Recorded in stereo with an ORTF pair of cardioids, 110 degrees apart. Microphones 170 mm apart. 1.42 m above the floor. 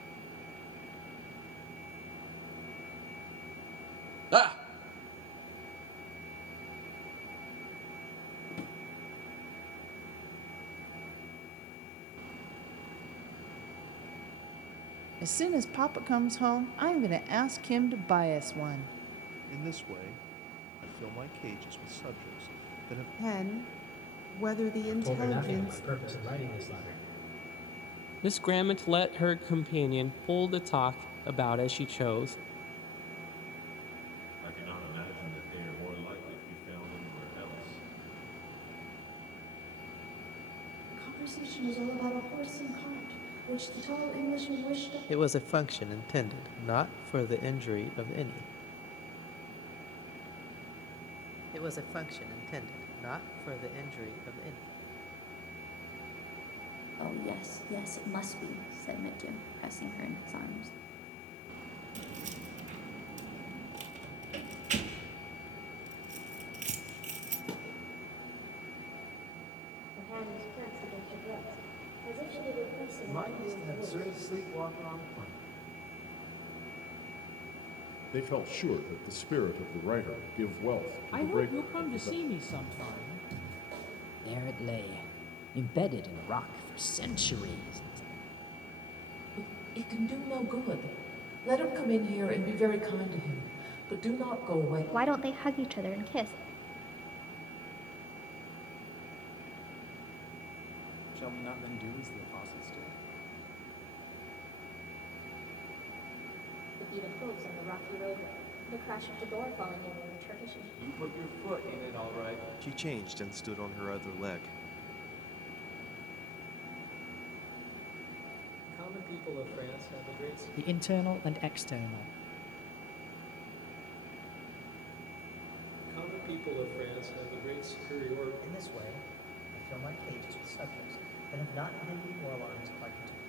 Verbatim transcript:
Ah! As soon as Papa comes home, I'm going to ask him to buy us one. In this way, I fill my cages with subjects that have... ten. Whether the intelligence... my purpose in writing this letter. Miss Grammont let her companion pull the talk about as she chose. I cannot imagine that they are more likely to be found anywhere else. The conversation was all about a horse and cart, which the tall Englishman wished to... It was a function intended, not for the injury of any. It was a function intended, not for the injury of any. Oh, yes, yes, it must be, said Mitju, pressing her in his arms. Her hand was pressed against her breast, as if she did replace it. Mine used to have absurd sleepwalking on the plane. They felt sure that the spirit of the writer would give wealth to I the hope you'll come to see me sometime. There it lay, embedded in rock for centuries. It, it can do no good. Let him come in here and be very kind to him, but do not go away. Why don't they hug each other and kiss? Shall we not then do as the apostles did? The beat of hooves on the rocky roadway, the crash of the door falling in with the Turkish. You put your foot in it, all right. She changed and stood on her other leg. Common people of France have a great... The internal and external. Common people of France have a great superiority. In this way, I fill my cages with subjects that have not been demoralized by contempt.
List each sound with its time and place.
4.3 s a shout: 30° right, 0.6 m
8.5 s a drawer: 60° left, 1.6 m
15.2 s a woman speaking: 50° right, 0.8 m
19.5 s a man speaking: 45° right, 1.0 m
23.2 s a woman speaking: 20° left, 1.9 m
24.8 s a man speaking: 25° left, 6 m
28.2 s a man speaking: 35° left, 0.6 m
34.4 s a man speaking: 50° right, 8.5 m
40.9 s a woman speaking: 65° right, 7 m
45.1 s a man speaking: 35° left, 0.6 m
51.5 s a man speaking: straight ahead, 1.2 m
57.0 s a woman speaking: 60° left, 2.5 m
62.0 s keys jangling: 45° right, 2 m
67.5 s a thud: 5° right, 4 m
70.0 s a woman speaking: 25° right, 6 m
73.0 s a man speaking: 10° right, 6.5 m
78.1 s a man speaking: 55° left, 1.8 m
81.1 s a woman speaking: 30° left, 1.2 m
82.5 s a man speaking: 65° right, 1.9 m
84.2 s a man speaking: 25° left, 1.4 m
87.0 s an explosion: 55° left, 1.4 m
89.4 s a woman speaking: 5° right, 6 m
94.9 s a woman speaking: 5° right, 1.2 m
101.2 s a man speaking: 30° left, 2.5 m
106.8 s a woman speaking: 20° right, 5.5 m
110.8 s a man speaking: 15° right, 7 m
112.6 s a man speaking: straight ahead, 0.9 m
118.6 s a man speaking: 15° right, 4 m
120.6 s a man speaking: 55° left, 1.0 m
125.8 s a man speaking: 65° right, 4.5 m
128.4 s a man speaking: 20° left, 6 m